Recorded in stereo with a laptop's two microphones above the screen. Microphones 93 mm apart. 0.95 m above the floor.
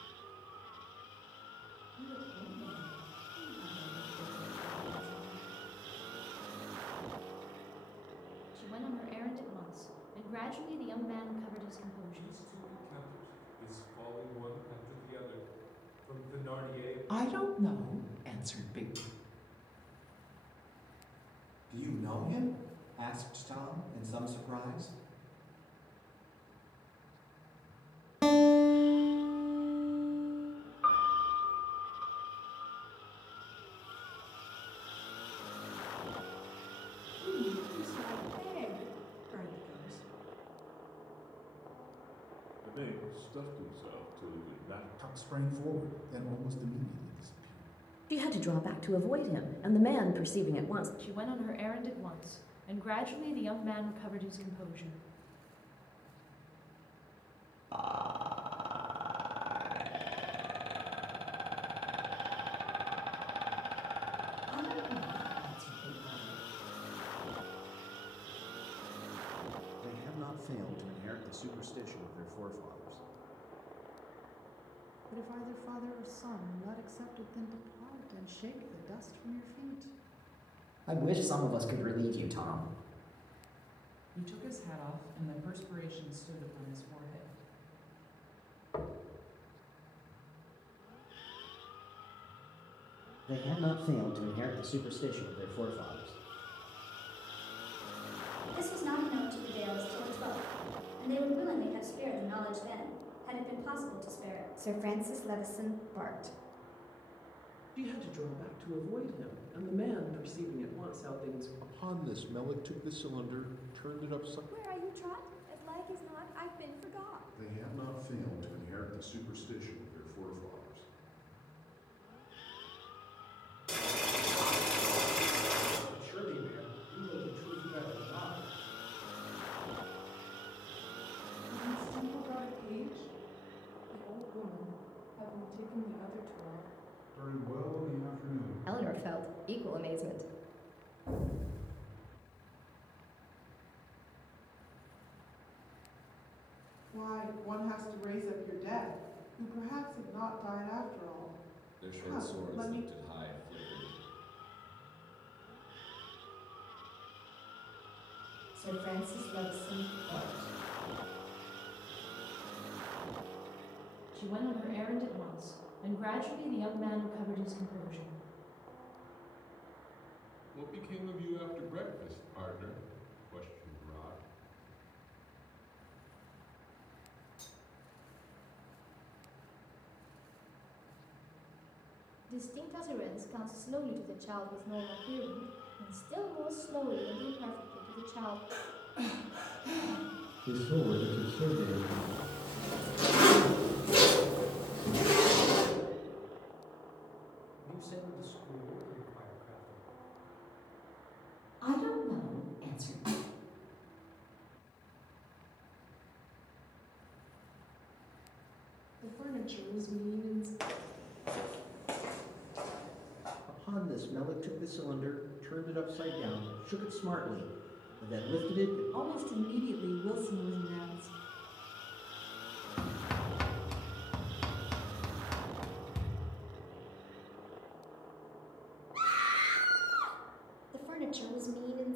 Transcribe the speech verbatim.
She went on her errand at once, and gradually the young man recovered his composure. These two encounters, this falling one after the other, from Thenardier. I don't know, answered Bigby. Do you know him? Asked Tom in some surprise. Stuffed himself till he could back. Tom sprang forward, then almost immediately disappeared. She had to draw back to avoid him, and the man, perceiving at once, she went on her errand at once, and gradually the young man recovered his composure. They have not failed to inherit the superstition of their forefathers. But if either father or son are not accepted, then depart and shake the dust from your feet. I wish some of us could relieve you, Tom. He took his hat off, and the perspiration stood upon his forehead. They had not failed to inherit the superstition of their forefathers. This was not known to the Dales till the twelfth, and they would willingly have spared the knowledge then, had it been possible to spare it. Sir Francis Levison barked. She had to draw back to avoid him, and the man, perceiving at once how things... Upon this, Melek took the cylinder, turned it upside... Where are you, Trot? As like as not, I've been forgot. They have not failed to inherit the superstition of their forefathers. Surely, man, you know the truth better than I. Did you stumble out a cage? The old woman, having taken the other twelve, started well in the afternoon. Eleanor felt equal amazement. Why, one has to raise up your dead, who perhaps have not died after all. Their short Come, swords lifted me... high, flickered. Sir Francis Levison barked. She went on her errand at once, and gradually the young man recovered his composure. What became of you after breakfast, partner? Questioned Rod. Distinct utterance comes slowly to the child with normal hearing, and still more slowly and imperfectly to the child. He forward to survey. You sent him to school, inquired Crathie. I don't know, answered Mike. The furniture was mean and... Upon this, Melek took the cylinder, turned it upside down, shook it smartly, and then lifted it. Almost immediately, Wilson was announced. The furniture was mean and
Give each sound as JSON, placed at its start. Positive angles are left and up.
{"t": 2.0, "sound": "a woman speaking", "side_deg": 80, "distance_m": 2.5}
{"t": 8.6, "sound": "a woman speaking", "side_deg": -5, "distance_m": 0.6}
{"t": 12.2, "sound": "a man speaking", "side_deg": 30, "distance_m": 2.5}
{"t": 17.1, "sound": "a woman speaking", "side_deg": 0, "distance_m": 0.8}
{"t": 18.9, "sound": "sawing", "side_deg": 85, "distance_m": 2.5}
{"t": 21.7, "sound": "a man speaking", "side_deg": -65, "distance_m": 1.5}
{"t": 28.2, "sound": "a guitar", "side_deg": -5, "distance_m": 0.8}
{"t": 30.8, "sound": "a piano", "side_deg": 5, "distance_m": 1.8}
{"t": 37.2, "sound": "a woman speaking", "side_deg": -10, "distance_m": 0.7}
{"t": 42.6, "sound": "a man speaking", "side_deg": -50, "distance_m": 1.5}
{"t": 45.0, "sound": "a man speaking", "side_deg": -50, "distance_m": 1.0}
{"t": 48.1, "sound": "a woman speaking", "side_deg": 25, "distance_m": 0.6}
{"t": 51.0, "sound": "a woman speaking", "side_deg": 15, "distance_m": 0.6}
{"t": 57.7, "sound": "a rattle", "side_deg": -85, "distance_m": 0.7}
{"t": 64.5, "sound": "a woman speaking", "side_deg": 40, "distance_m": 2.5}
{"t": 69.8, "sound": "a man speaking", "side_deg": -35, "distance_m": 0.5}
{"t": 75.1, "sound": "a woman speaking", "side_deg": -30, "distance_m": 0.9}
{"t": 80.9, "sound": "a man speaking", "side_deg": -55, "distance_m": 1.2}
{"t": 84.2, "sound": "a woman speaking", "side_deg": -25, "distance_m": 1.5}
{"t": 88.7, "sound": "knocking", "side_deg": 55, "distance_m": 0.5}
{"t": 93.3, "sound": "a man speaking", "side_deg": 50, "distance_m": 0.6}
{"t": 98.5, "sound": "a woman speaking", "side_deg": -35, "distance_m": 1.8}
{"t": 104.6, "sound": "a woman speaking", "side_deg": -30, "distance_m": 0.9}
{"t": 107.8, "sound": "a woman speaking", "side_deg": -10, "distance_m": 1.2}
{"t": 111.6, "sound": "a man speaking", "side_deg": -60, "distance_m": 0.6}
{"t": 114.5, "sound": "a woman speaking", "side_deg": -25, "distance_m": 0.7}
{"t": 117.4, "sound": "a man speaking", "side_deg": 50, "distance_m": 2.5}
{"t": 123.7, "sound": "boiling", "side_deg": 10, "distance_m": 2.5}
{"t": 125.9, "sound": "a man speaking", "side_deg": 30, "distance_m": 1.8}
{"t": 131.5, "sound": "a woman speaking", "side_deg": -20, "distance_m": 1.4}
{"t": 133.9, "sound": "a woman speaking", "side_deg": 60, "distance_m": 2.0}
{"t": 137.1, "sound": "a man speaking", "side_deg": -30, "distance_m": 2.0}
{"t": 138.7, "sound": "a woman speaking", "side_deg": -20, "distance_m": 0.7}
{"t": 141.1, "sound": "an explosion", "side_deg": -70, "distance_m": 2.5}
{"t": 146.9, "sound": "a woman speaking", "side_deg": 65, "distance_m": 2.0}
{"t": 151.8, "sound": "a man speaking", "side_deg": -50, "distance_m": 1.3}
{"t": 158.6, "sound": "a woman speaking", "side_deg": -65, "distance_m": 2.0}
{"t": 164.1, "sound": "a woman speaking", "side_deg": -15, "distance_m": 0.9}
{"t": 170.5, "sound": "a man speaking", "side_deg": -5, "distance_m": 2.5}
{"t": 177.4, "sound": "cutlery clinking", "side_deg": 60, "distance_m": 1.5}
{"t": 182.3, "sound": "a woman speaking", "side_deg": -25, "distance_m": 1.3}
{"t": 188.5, "sound": "breathing", "side_deg": -40, "distance_m": 1.3}
{"t": 190.5, "sound": "a man speaking", "side_deg": -45, "distance_m": 1.1}
{"t": 191.9, "sound": "a zipper", "side_deg": 70, "distance_m": 1.6}
{"t": 197.6, "sound": "a man speaking", "side_deg": 35, "distance_m": 2.0}
{"t": 201.6, "sound": "a woman speaking", "side_deg": 75, "distance_m": 2.5}
{"t": 203.1, "sound": "a snare drum", "side_deg": -70, "distance_m": 2.5}
{"t": 209.0, "sound": "a woman speaking", "side_deg": -75, "distance_m": 2.5}
{"t": 210.6, "sound": "footsteps", "side_deg": -5, "distance_m": 1.3}
{"t": 213.5, "sound": "a man speaking", "side_deg": -25, "distance_m": 0.8}
{"t": 218.9, "sound": "a woman speaking", "side_deg": -20, "distance_m": 0.8}
{"t": 222.8, "sound": "hammering", "side_deg": 5, "distance_m": 1.1}
{"t": 228.9, "sound": "a scream", "side_deg": -70, "distance_m": 0.8}
{"t": 230.7, "sound": "a woman speaking", "side_deg": -70, "distance_m": 1.0}